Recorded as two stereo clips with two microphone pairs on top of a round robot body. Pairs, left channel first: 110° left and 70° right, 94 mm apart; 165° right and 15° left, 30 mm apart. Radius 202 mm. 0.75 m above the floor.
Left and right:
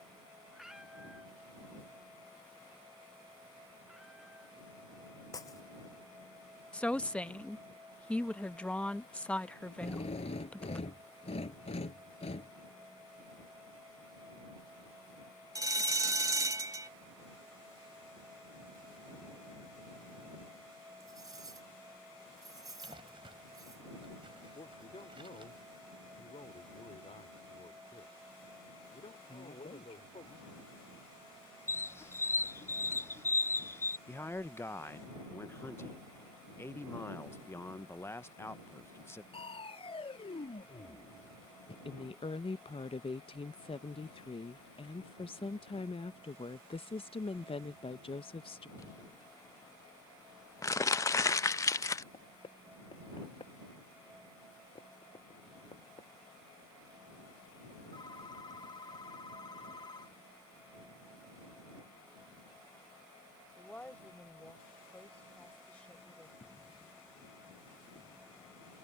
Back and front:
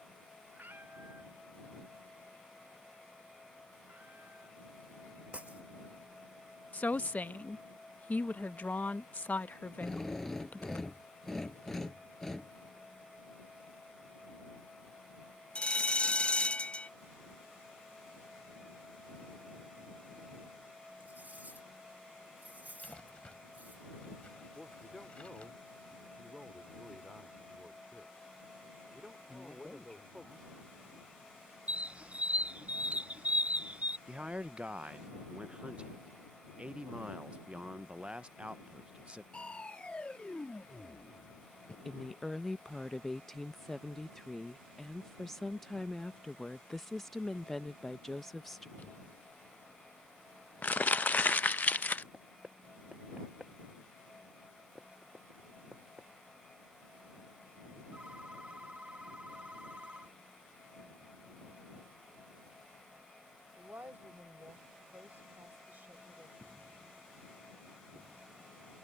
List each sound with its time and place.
0.5 s a cat meowing: 15° left
5.3 s breaking glass: 55° left
6.7 s a woman speaking: 170° right
9.8 s a drill: 115° left
15.6 s a bell: 120° right
21.0 s cutlery clinking: 15° right
22.8 s crumpling: 105° right
24.6 s a man speaking: 105° left
29.3 s a man speaking: 115° left
31.7 s a squeak: 50° left
34.1 s a man speaking: 50° left
39.3 s crushing: 135° left
41.9 s a woman speaking: 115° left
48.8 s crumpling: 170° left
52.1 s knocking: 85° left
57.9 s a phone ringing: 65° left
63.6 s a woman speaking: 35° left
66.4 s footsteps: 80° left; by 68.9 s 70° left